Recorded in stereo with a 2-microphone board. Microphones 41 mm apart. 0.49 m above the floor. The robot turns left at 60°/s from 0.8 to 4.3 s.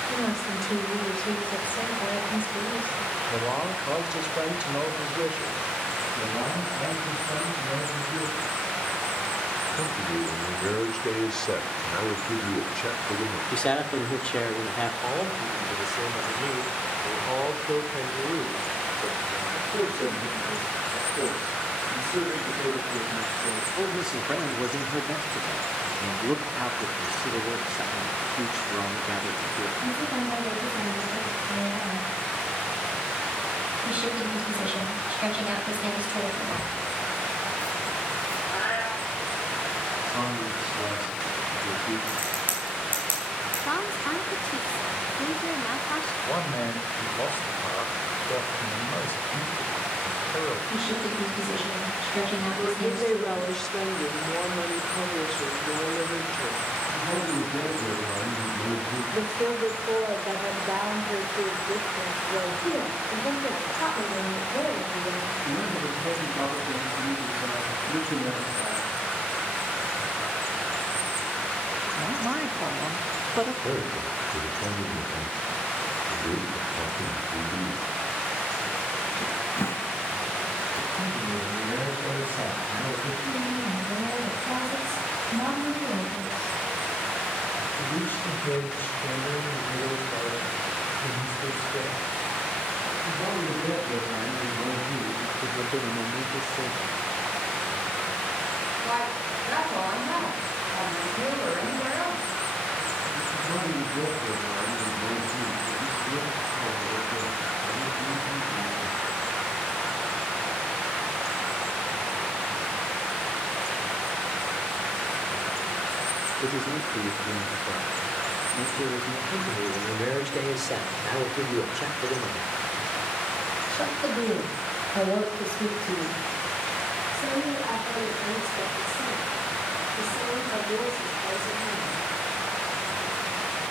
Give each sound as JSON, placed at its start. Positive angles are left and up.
{"t": 0.1, "sound": "a woman speaking", "azimuth_deg": 175, "distance_m": 1.9}
{"t": 3.3, "sound": "a man speaking", "azimuth_deg": 25, "distance_m": 1.3}
{"t": 6.2, "sound": "a man speaking", "side_deg": -55, "distance_m": 5.0}
{"t": 9.7, "sound": "a man speaking", "side_deg": 15, "distance_m": 1.2}
{"t": 13.5, "sound": "a man speaking", "side_deg": 25, "distance_m": 0.9}
{"t": 15.0, "sound": "a man speaking", "side_deg": -10, "distance_m": 1.7}
{"t": 19.5, "sound": "a man speaking", "side_deg": -75, "distance_m": 8.0}
{"t": 23.8, "sound": "a man speaking", "side_deg": -15, "distance_m": 0.9}
{"t": 29.8, "sound": "a woman speaking", "side_deg": -35, "distance_m": 3.0}
{"t": 33.9, "sound": "a woman speaking", "side_deg": -35, "distance_m": 3.5}
{"t": 36.5, "sound": "tearing paper", "side_deg": -85, "distance_m": 9.5}
{"t": 38.5, "sound": "a cat meowing", "side_deg": 40, "distance_m": 1.9}
{"t": 40.1, "sound": "a man speaking", "side_deg": -20, "distance_m": 4.0}
{"t": 42.1, "sound": "a crack", "side_deg": -50, "distance_m": 3.5}
{"t": 43.6, "sound": "a woman speaking", "side_deg": 30, "distance_m": 0.9}
{"t": 46.2, "sound": "a man speaking", "side_deg": 55, "distance_m": 1.4}
{"t": 50.7, "sound": "a woman speaking", "side_deg": -5, "distance_m": 5.0}
{"t": 52.5, "sound": "a woman speaking", "side_deg": 15, "distance_m": 1.4}
{"t": 56.9, "sound": "a man speaking", "side_deg": 60, "distance_m": 3.5}
{"t": 59.1, "sound": "a woman speaking", "side_deg": -55, "distance_m": 1.2}
{"t": 62.6, "sound": "a woman speaking", "side_deg": 50, "distance_m": 1.7}
{"t": 65.4, "sound": "a man speaking", "side_deg": -50, "distance_m": 8.0}
{"t": 72.0, "sound": "a woman speaking", "side_deg": -20, "distance_m": 0.7}
{"t": 73.6, "sound": "a man speaking", "side_deg": -25, "distance_m": 1.9}
{"t": 79.2, "sound": "a cupboard door", "side_deg": 70, "distance_m": 1.5}
{"t": 81.0, "sound": "a man speaking", "side_deg": -55, "distance_m": 4.0}
{"t": 83.2, "sound": "a woman speaking", "side_deg": -85, "distance_m": 9.0}
{"t": 87.8, "sound": "a man speaking", "side_deg": 60, "distance_m": 2.5}
{"t": 93.0, "sound": "a man speaking", "side_deg": -75, "distance_m": 8.0}
{"t": 95.4, "sound": "a man speaking", "side_deg": -10, "distance_m": 0.9}
{"t": 98.8, "sound": "a woman speaking", "side_deg": -25, "distance_m": 6.5}
{"t": 103.3, "sound": "a man speaking", "side_deg": -45, "distance_m": 4.0}
{"t": 116.4, "sound": "a man speaking", "side_deg": 25, "distance_m": 0.9}
{"t": 119.3, "sound": "a man speaking", "side_deg": -5, "distance_m": 1.7}
{"t": 123.7, "sound": "a woman speaking", "side_deg": 30, "distance_m": 2.0}
{"t": 127.1, "sound": "a woman speaking", "side_deg": -75, "distance_m": 7.5}